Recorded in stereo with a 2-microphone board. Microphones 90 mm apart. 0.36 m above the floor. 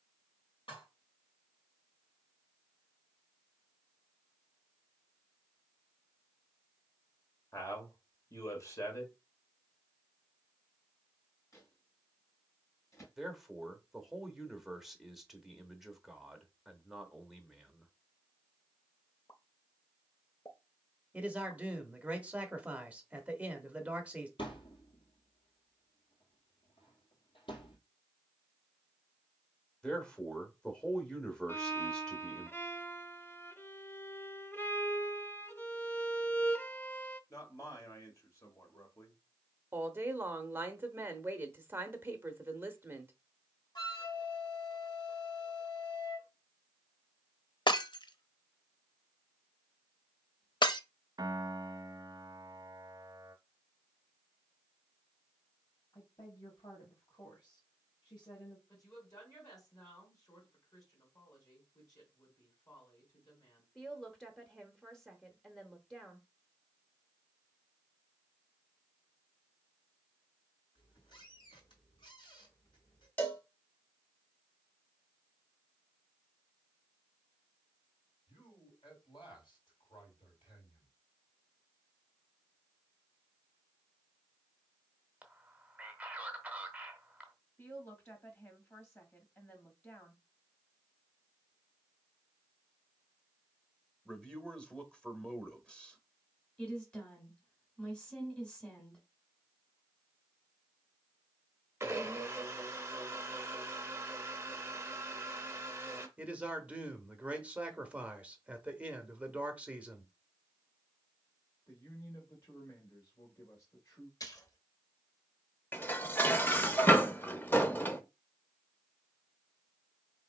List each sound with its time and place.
0.7 s dishes clattering: 75° left (ahead or behind), 2.5 m
7.5 s a man speaking: 35° left (ahead or behind), 1.4 m
11.5 s a microwave: 35° left (ahead or behind), 1.8 m
13.2 s a man speaking: 5° right (ahead or behind), 0.9 m
19.3 s a pop: 45° left (ahead or behind), 0.8 m
21.1 s a man speaking: 15° right (ahead or behind), 0.9 m
24.4 s a thud: 75° left (ahead or behind), 1.7 m
29.8 s a man speaking: 10° left (ahead or behind), 1.1 m
31.5 s a violin: 25° left (ahead or behind), 0.6 m
37.3 s a man speaking: 35° left (ahead or behind), 1.6 m
39.7 s a woman speaking: 25° right (ahead or behind), 0.8 m
43.8 s a flute: 55° left (ahead or behind), 1.2 m
47.7 s breaking glass: 60° left (ahead or behind), 0.6 m
51.2 s a piano: 45° right (ahead or behind), 0.5 m
55.9 s a woman speaking: 55° left (ahead or behind), 1.9 m
58.7 s a woman speaking: 45° left (ahead or behind), 2.5 m
63.8 s a woman speaking: 5° left (ahead or behind), 0.8 m
70.8 s a squeak: 60° left (ahead or behind), 2.5 m
73.2 s a cowbell: 25° left (ahead or behind), 1.3 m
78.3 s a man speaking: 60° left (ahead or behind), 3 m
85.2 s a man speaking: 15° right (ahead or behind), 0.9 m
87.6 s a woman speaking: 30° left (ahead or behind), 2 m
94.0 s a man speaking: 10° left (ahead or behind), 1.0 m
96.6 s a woman speaking: 10° left (ahead or behind), 1.6 m
101.8 s a blender: 25° right (ahead or behind), 0.8 m
106.2 s a man speaking: 15° right (ahead or behind), 0.9 m
111.7 s a man speaking: 30° left (ahead or behind), 1.8 m
114.2 s a splash: 45° left (ahead or behind), 0.9 m
115.7 s dishes clattering: 25° left (ahead or behind), 0.5 m